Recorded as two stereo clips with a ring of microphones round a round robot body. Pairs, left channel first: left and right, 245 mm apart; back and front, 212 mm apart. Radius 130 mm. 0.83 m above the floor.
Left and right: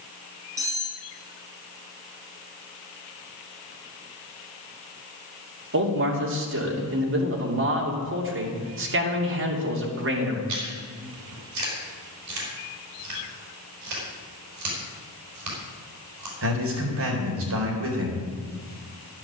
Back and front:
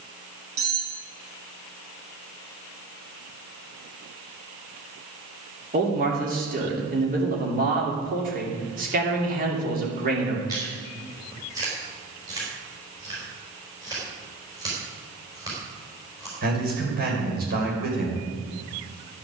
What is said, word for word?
Old Martha stood in the middle of a mob of poultry, scattering handfuls of grain around. And his companions died with him.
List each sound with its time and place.
0.6 s cutlery clinking: 10° right, 6 m
5.7 s a man speaking: 55° right, 3 m
10.5 s chewing: 75° right, 5 m
16.4 s a man speaking: 55° right, 4 m